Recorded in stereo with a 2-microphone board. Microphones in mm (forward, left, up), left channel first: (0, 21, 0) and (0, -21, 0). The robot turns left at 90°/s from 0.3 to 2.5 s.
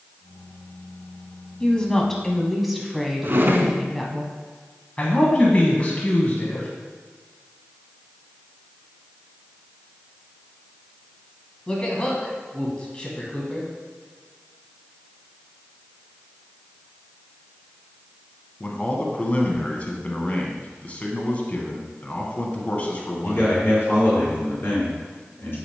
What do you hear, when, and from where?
1.6 s a woman speaking: 20° left (ahead or behind), 1.0 m; by 4.2 s centre (ahead or behind), 1.0 m
3.2 s a drawer: 55° right (ahead or behind), 0.7 m
5.0 s a man speaking: 25° left (ahead or behind), 1.1 m
11.7 s a man speaking: 20° left (ahead or behind), 1.6 m
18.6 s a man speaking: 30° left (ahead or behind), 1.2 m
23.2 s a man speaking: 50° left (ahead or behind), 3 m